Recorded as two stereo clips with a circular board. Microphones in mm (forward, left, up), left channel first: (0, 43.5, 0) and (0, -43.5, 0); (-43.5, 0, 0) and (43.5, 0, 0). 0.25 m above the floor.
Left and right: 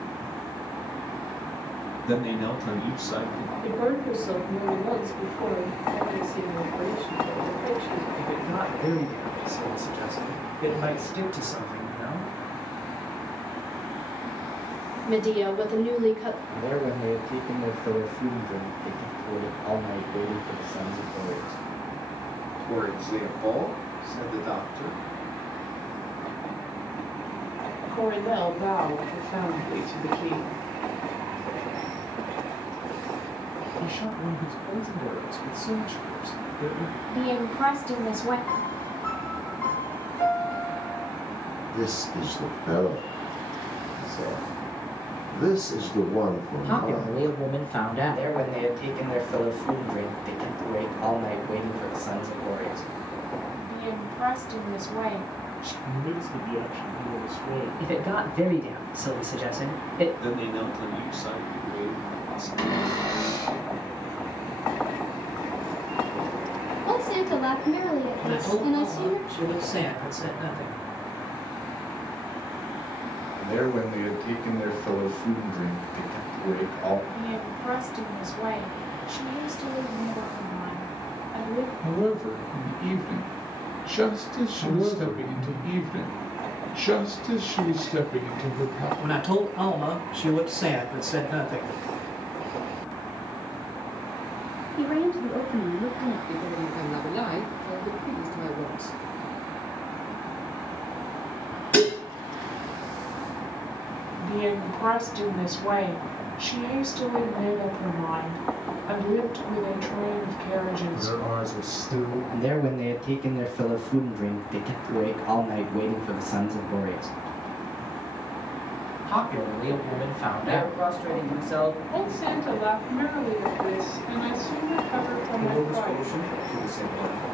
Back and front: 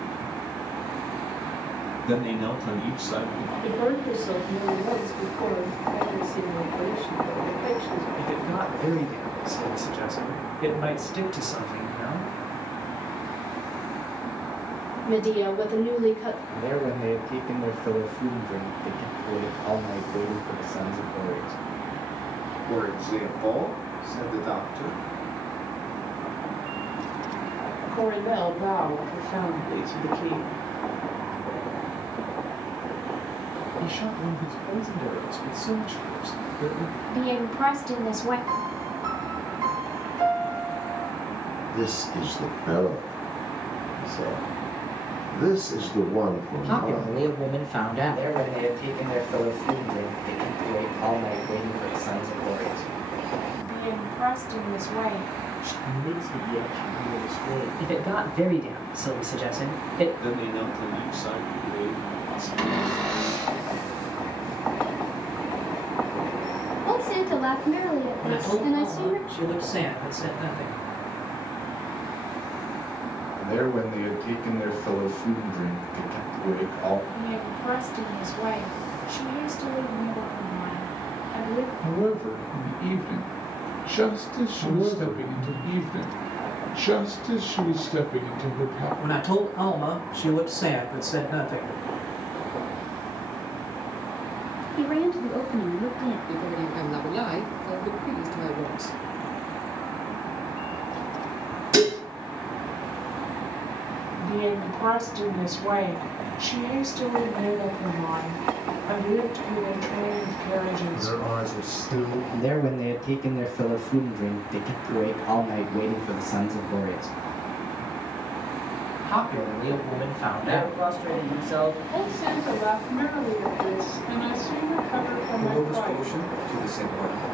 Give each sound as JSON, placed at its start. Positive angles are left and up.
{"t": 2.0, "sound": "a man speaking", "azimuth_deg": 75, "distance_m": 2.0}
{"t": 3.6, "sound": "a woman speaking", "azimuth_deg": -140, "distance_m": 1.1}
{"t": 8.2, "sound": "a man speaking", "azimuth_deg": -75, "distance_m": 1.0}
{"t": 15.1, "sound": "a woman speaking", "azimuth_deg": -165, "distance_m": 1.2}
{"t": 16.5, "sound": "a man speaking", "azimuth_deg": 110, "distance_m": 1.2}
{"t": 22.7, "sound": "a man speaking", "azimuth_deg": -45, "distance_m": 1.1}
{"t": 27.9, "sound": "a woman speaking", "azimuth_deg": 145, "distance_m": 1.6}
{"t": 33.8, "sound": "a man speaking", "azimuth_deg": 55, "distance_m": 1.0}
{"t": 37.1, "sound": "a woman speaking", "azimuth_deg": 100, "distance_m": 1.5}
{"t": 38.5, "sound": "a piano", "azimuth_deg": 30, "distance_m": 0.9}
{"t": 41.7, "sound": "a man speaking", "azimuth_deg": 65, "distance_m": 1.9}
{"t": 46.6, "sound": "a man speaking", "azimuth_deg": 95, "distance_m": 0.9}
{"t": 48.0, "sound": "a man speaking", "azimuth_deg": -15, "distance_m": 1.5}
{"t": 53.6, "sound": "a woman speaking", "azimuth_deg": -35, "distance_m": 1.1}
{"t": 55.8, "sound": "a man speaking", "azimuth_deg": 0, "distance_m": 2.0}
{"t": 57.8, "sound": "a man speaking", "azimuth_deg": -55, "distance_m": 1.0}
{"t": 60.2, "sound": "a man speaking", "azimuth_deg": 175, "distance_m": 1.2}
{"t": 62.6, "sound": "a cupboard door", "azimuth_deg": 95, "distance_m": 1.3}
{"t": 66.8, "sound": "a woman speaking", "azimuth_deg": 110, "distance_m": 1.4}
{"t": 68.2, "sound": "a man speaking", "azimuth_deg": 125, "distance_m": 1.7}
{"t": 73.3, "sound": "a man speaking", "azimuth_deg": 145, "distance_m": 1.3}
{"t": 77.1, "sound": "a woman speaking", "azimuth_deg": -160, "distance_m": 1.5}
{"t": 81.8, "sound": "a woman speaking", "azimuth_deg": -165, "distance_m": 0.9}
{"t": 84.6, "sound": "a woman speaking", "azimuth_deg": 0, "distance_m": 1.7}
{"t": 89.0, "sound": "a man speaking", "azimuth_deg": -165, "distance_m": 1.2}
{"t": 94.8, "sound": "a woman speaking", "azimuth_deg": 100, "distance_m": 1.0}
{"t": 96.3, "sound": "a man speaking", "azimuth_deg": 95, "distance_m": 1.0}
{"t": 101.7, "sound": "dishes clattering", "azimuth_deg": 25, "distance_m": 1.0}
{"t": 104.2, "sound": "a woman speaking", "azimuth_deg": 10, "distance_m": 1.7}
{"t": 110.9, "sound": "a man speaking", "azimuth_deg": -105, "distance_m": 1.5}
{"t": 112.3, "sound": "a man speaking", "azimuth_deg": -165, "distance_m": 1.7}
{"t": 119.0, "sound": "a man speaking", "azimuth_deg": 135, "distance_m": 1.8}
{"t": 120.5, "sound": "a man speaking", "azimuth_deg": 15, "distance_m": 1.4}
{"t": 121.9, "sound": "a woman speaking", "azimuth_deg": 135, "distance_m": 1.3}
{"t": 125.4, "sound": "a man speaking", "azimuth_deg": 100, "distance_m": 1.2}